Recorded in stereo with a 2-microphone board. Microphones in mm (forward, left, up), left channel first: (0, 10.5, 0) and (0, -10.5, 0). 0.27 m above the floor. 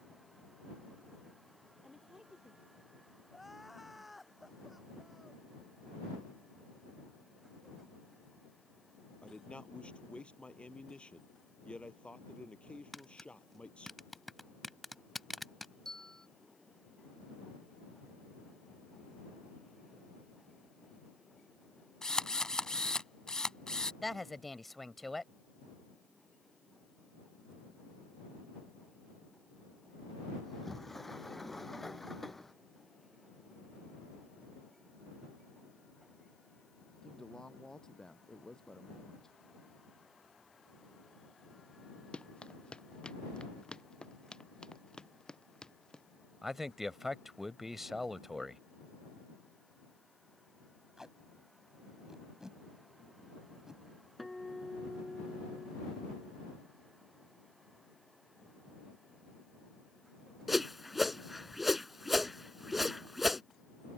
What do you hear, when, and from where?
1.8 s a woman speaking: 35° right (ahead or behind)
3.3 s crying: 5° right (ahead or behind)
9.2 s a man speaking: 70° left (ahead or behind)
12.9 s tapping: centre (ahead or behind)
15.8 s a bell: 25° left (ahead or behind)
22.0 s a drill: 35° left (ahead or behind)
24.0 s a woman speaking: 5° left (ahead or behind)
30.4 s a sliding door: 10° left (ahead or behind)
37.0 s a woman speaking: 35° left (ahead or behind)
42.1 s running footsteps: 60° left (ahead or behind); by 46.0 s 40° left (ahead or behind)
46.4 s a man speaking: 15° right (ahead or behind)
51.0 s tape being pulled: 25° right (ahead or behind)
54.2 s a guitar: centre (ahead or behind)
60.5 s a whoosh: 5° right (ahead or behind)